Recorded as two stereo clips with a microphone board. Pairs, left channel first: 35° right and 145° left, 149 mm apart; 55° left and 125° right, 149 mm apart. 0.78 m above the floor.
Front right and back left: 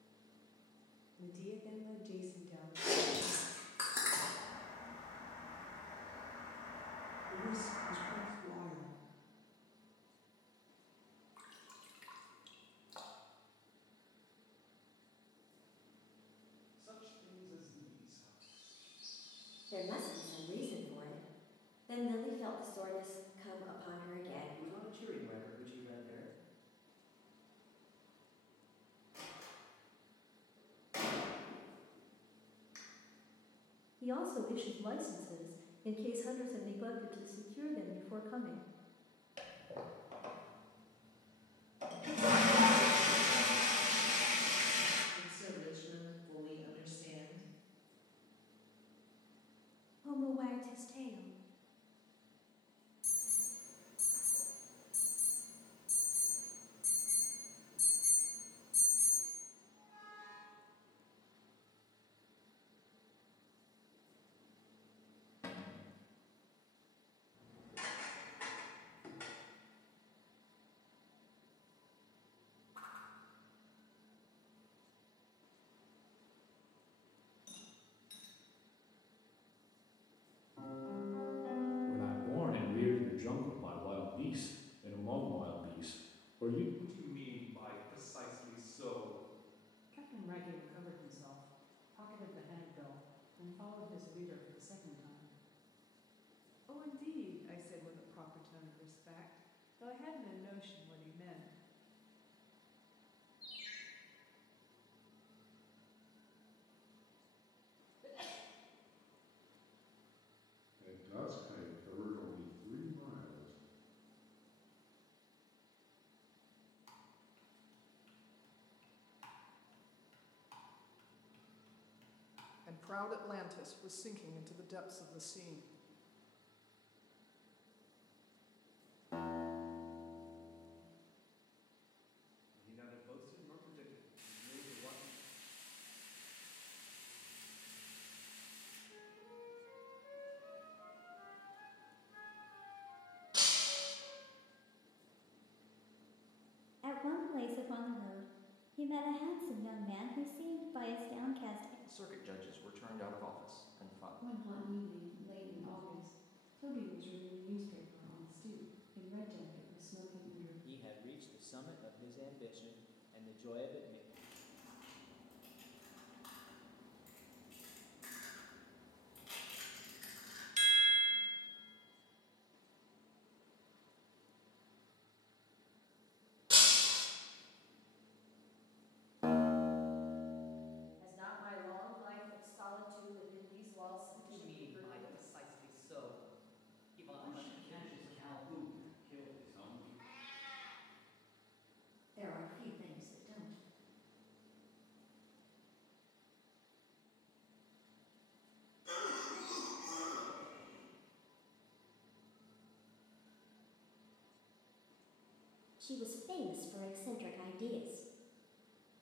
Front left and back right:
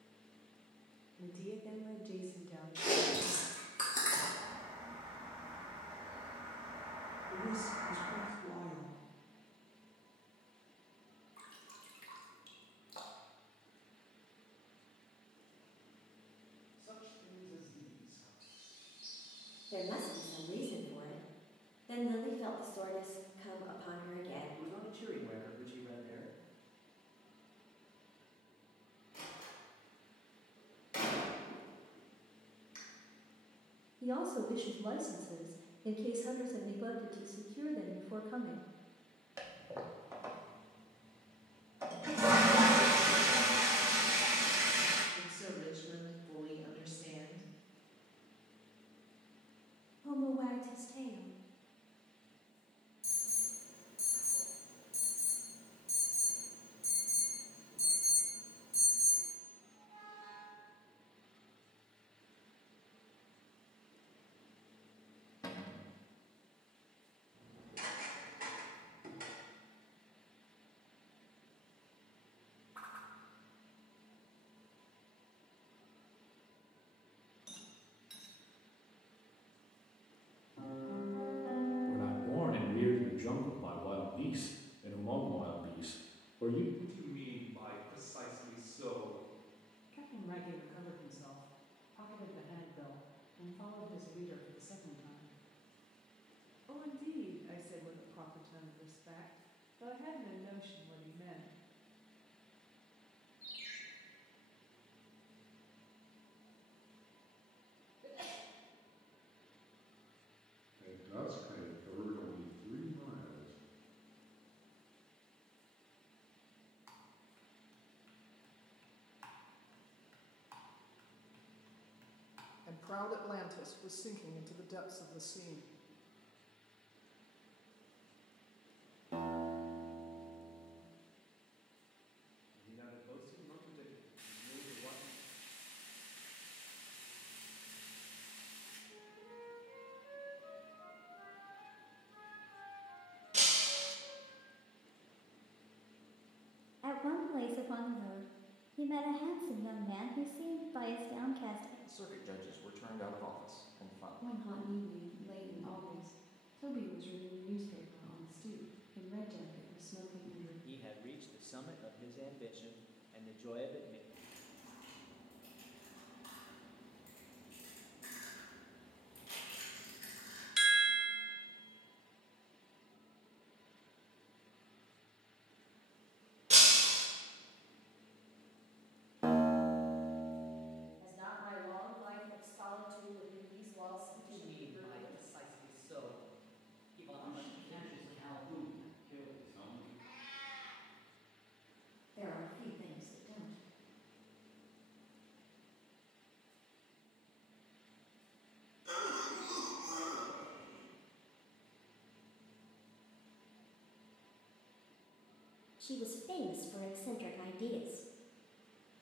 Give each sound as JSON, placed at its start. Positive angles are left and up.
{"t": 1.2, "sound": "a woman speaking", "azimuth_deg": -20, "distance_m": 1.1}
{"t": 2.8, "sound": "chewing", "azimuth_deg": 75, "distance_m": 1.6}
{"t": 4.4, "sound": "a bird", "azimuth_deg": -75, "distance_m": 1.3}
{"t": 7.3, "sound": "a woman speaking", "azimuth_deg": 125, "distance_m": 1.9}
{"t": 11.4, "sound": "dripping", "azimuth_deg": 60, "distance_m": 1.0}
{"t": 16.8, "sound": "a man speaking", "azimuth_deg": 60, "distance_m": 1.6}
{"t": 18.4, "sound": "a bird", "azimuth_deg": -135, "distance_m": 1.5}
{"t": 19.7, "sound": "a woman speaking", "azimuth_deg": 20, "distance_m": 1.3}
{"t": 24.6, "sound": "a man speaking", "azimuth_deg": 170, "distance_m": 1.5}
{"t": 29.1, "sound": "a door slam", "azimuth_deg": 75, "distance_m": 1.9}
{"t": 34.0, "sound": "a woman speaking", "azimuth_deg": -145, "distance_m": 0.8}
{"t": 39.4, "sound": "a toilet flushing", "azimuth_deg": 165, "distance_m": 0.8}
{"t": 45.1, "sound": "a woman speaking", "azimuth_deg": 150, "distance_m": 1.5}
{"t": 50.0, "sound": "a woman speaking", "azimuth_deg": 50, "distance_m": 0.9}
{"t": 53.0, "sound": "an alarm", "azimuth_deg": 90, "distance_m": 2.0}
{"t": 59.7, "sound": "a squeak", "azimuth_deg": -105, "distance_m": 1.7}
{"t": 65.4, "sound": "a cupboard door", "azimuth_deg": 20, "distance_m": 0.6}
{"t": 67.3, "sound": "dishes clattering", "azimuth_deg": -110, "distance_m": 1.0}
{"t": 72.8, "sound": "a whoosh", "azimuth_deg": 165, "distance_m": 0.8}
{"t": 77.5, "sound": "a rattle", "azimuth_deg": -40, "distance_m": 1.1}
{"t": 80.6, "sound": "a piano", "azimuth_deg": 55, "distance_m": 2.0}
{"t": 81.9, "sound": "a man speaking", "azimuth_deg": 15, "distance_m": 1.0}
{"t": 86.8, "sound": "a man speaking", "azimuth_deg": -115, "distance_m": 1.4}
{"t": 89.9, "sound": "a woman speaking", "azimuth_deg": 85, "distance_m": 0.8}
{"t": 96.7, "sound": "a woman speaking", "azimuth_deg": -115, "distance_m": 0.6}
{"t": 103.4, "sound": "a ringtone", "azimuth_deg": -155, "distance_m": 2.5}
{"t": 108.0, "sound": "a sneeze", "azimuth_deg": -115, "distance_m": 1.7}
{"t": 110.8, "sound": "a man speaking", "azimuth_deg": -175, "distance_m": 1.2}
{"t": 116.9, "sound": "typing on a keyboard", "azimuth_deg": 165, "distance_m": 0.9}
{"t": 122.7, "sound": "a woman speaking", "azimuth_deg": 60, "distance_m": 0.5}
{"t": 129.1, "sound": "a guitar", "azimuth_deg": -100, "distance_m": 0.7}
{"t": 132.6, "sound": "a man speaking", "azimuth_deg": 40, "distance_m": 1.2}
{"t": 134.2, "sound": "frying", "azimuth_deg": 130, "distance_m": 1.6}
{"t": 138.9, "sound": "a flute", "azimuth_deg": -95, "distance_m": 1.6}
{"t": 143.3, "sound": "breaking glass", "azimuth_deg": -155, "distance_m": 0.5}
{"t": 146.8, "sound": "a woman speaking", "azimuth_deg": -175, "distance_m": 0.6}
{"t": 151.9, "sound": "a man speaking", "azimuth_deg": 45, "distance_m": 0.7}
{"t": 154.2, "sound": "a woman speaking", "azimuth_deg": 140, "distance_m": 0.8}
{"t": 160.6, "sound": "a man speaking", "azimuth_deg": -20, "distance_m": 0.5}
{"t": 164.1, "sound": "cutlery clinking", "azimuth_deg": 55, "distance_m": 1.7}
{"t": 170.6, "sound": "a chime", "azimuth_deg": 150, "distance_m": 0.6}
{"t": 176.5, "sound": "breaking glass", "azimuth_deg": -160, "distance_m": 0.7}
{"t": 179.2, "sound": "a guitar", "azimuth_deg": -175, "distance_m": 0.5}
{"t": 181.0, "sound": "a woman speaking", "azimuth_deg": -145, "distance_m": 2.5}
{"t": 184.2, "sound": "a man speaking", "azimuth_deg": -135, "distance_m": 1.1}
{"t": 187.2, "sound": "a man speaking", "azimuth_deg": 35, "distance_m": 2.0}
{"t": 190.0, "sound": "a cat meowing", "azimuth_deg": 45, "distance_m": 1.0}
{"t": 192.2, "sound": "a woman speaking", "azimuth_deg": 95, "distance_m": 1.3}
{"t": 198.8, "sound": "a cough", "azimuth_deg": -90, "distance_m": 1.6}
{"t": 205.8, "sound": "a woman speaking", "azimuth_deg": 100, "distance_m": 0.6}